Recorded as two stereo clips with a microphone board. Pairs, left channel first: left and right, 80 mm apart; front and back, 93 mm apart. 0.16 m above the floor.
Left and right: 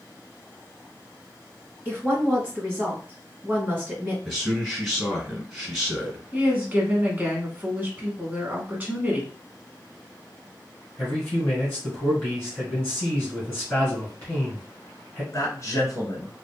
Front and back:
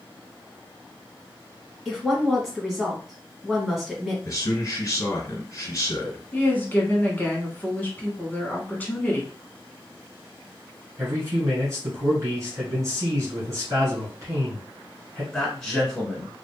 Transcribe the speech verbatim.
If one wants the result, one must admit. As soon as she saw him, she said, "He has given a gang of foolish people their opportunity." Every few minutes the poor beast had been seized with a spasm of pain. That gentleman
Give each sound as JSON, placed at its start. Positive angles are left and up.
{"t": 1.9, "sound": "a woman speaking", "azimuth_deg": -95, "distance_m": 1.4}
{"t": 4.2, "sound": "a man speaking", "azimuth_deg": 0, "distance_m": 1.8}
{"t": 6.3, "sound": "a woman speaking", "azimuth_deg": -45, "distance_m": 1.1}
{"t": 11.0, "sound": "a man speaking", "azimuth_deg": 160, "distance_m": 1.5}
{"t": 15.3, "sound": "a man speaking", "azimuth_deg": 80, "distance_m": 1.3}